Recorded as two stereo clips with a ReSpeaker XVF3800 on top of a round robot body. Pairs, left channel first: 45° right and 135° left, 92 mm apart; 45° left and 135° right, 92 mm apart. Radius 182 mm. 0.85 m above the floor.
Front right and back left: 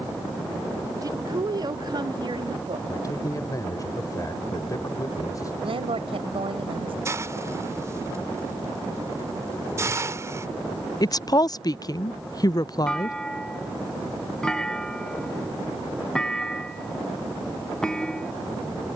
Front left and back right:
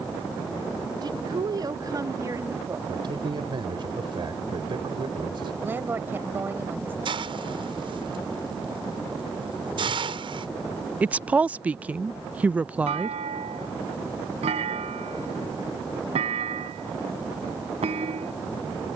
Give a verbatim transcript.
Did Coolio come here in the book? Taking advantage of the fact that Dick Whitman's landlord kept going on. It's Paul speaking, he replied.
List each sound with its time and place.
1.0 s a woman speaking: 175° right; by 2.8 s 160° left
2.9 s a man speaking: 100° right
5.6 s a woman speaking: 155° left
7.0 s a hiss: 165° right
11.0 s a woman speaking: 65° right
12.9 s a clunk: 125° right